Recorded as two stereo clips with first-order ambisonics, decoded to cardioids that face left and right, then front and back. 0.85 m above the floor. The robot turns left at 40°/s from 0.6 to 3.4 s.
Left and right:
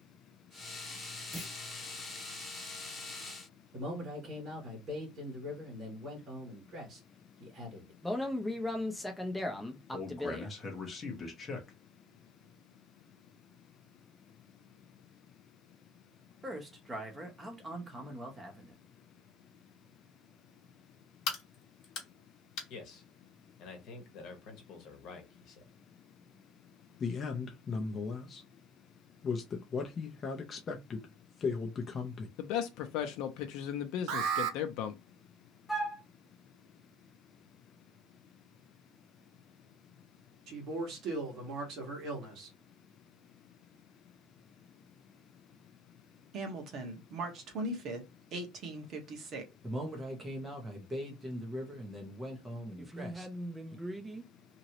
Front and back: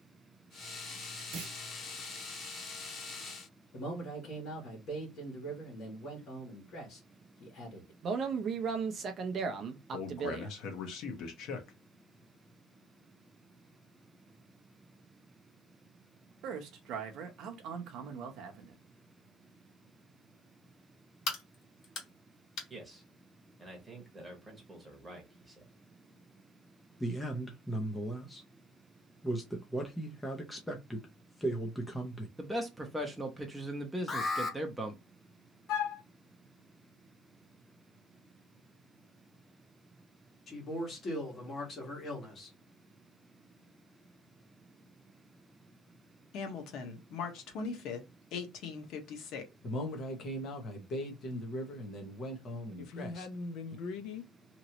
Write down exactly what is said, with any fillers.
The moment I came out, I bathed in the river and then went home and dressed, he added. Bonum rerum secundarum optabilia. Old Granis had received his check. First driver out on Commonwealth Avenue. Yes, and I think that our principals are right, he said. The end, nonetheless, was that what he had expected failed to come to. The best professional pitchers in the business get their bump. She bore still the marks of her illness. Hamilton, March twenty-fifth, eighteen fifty-six. The moment I came out, I bathed in the river and then went home and dressed. If you hadn't been greedy,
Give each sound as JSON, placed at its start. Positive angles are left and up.
{"t": 1.3, "sound": "a clunk", "azimuth_deg": 160, "distance_m": 1.0}
{"t": 3.7, "sound": "a man speaking", "azimuth_deg": -35, "distance_m": 1.7}
{"t": 8.0, "sound": "a man speaking", "azimuth_deg": 175, "distance_m": 0.5}
{"t": 9.9, "sound": "a man speaking", "azimuth_deg": 25, "distance_m": 1.0}
{"t": 16.4, "sound": "a man speaking", "azimuth_deg": -160, "distance_m": 0.8}
{"t": 21.3, "sound": "a crack", "azimuth_deg": 45, "distance_m": 1.4}
{"t": 22.7, "sound": "a man speaking", "azimuth_deg": 95, "distance_m": 1.1}
{"t": 27.0, "sound": "a man speaking", "azimuth_deg": 75, "distance_m": 0.5}
{"t": 32.4, "sound": "a man speaking", "azimuth_deg": 90, "distance_m": 0.5}
{"t": 34.1, "sound": "an alarm", "azimuth_deg": -70, "distance_m": 0.6}
{"t": 35.7, "sound": "a flute", "azimuth_deg": 5, "distance_m": 0.6}
{"t": 40.5, "sound": "a man speaking", "azimuth_deg": -60, "distance_m": 1.5}
{"t": 46.3, "sound": "a woman speaking", "azimuth_deg": -40, "distance_m": 1.0}
{"t": 49.6, "sound": "a man speaking", "azimuth_deg": -20, "distance_m": 0.9}
{"t": 52.8, "sound": "a woman speaking", "azimuth_deg": -10, "distance_m": 0.6}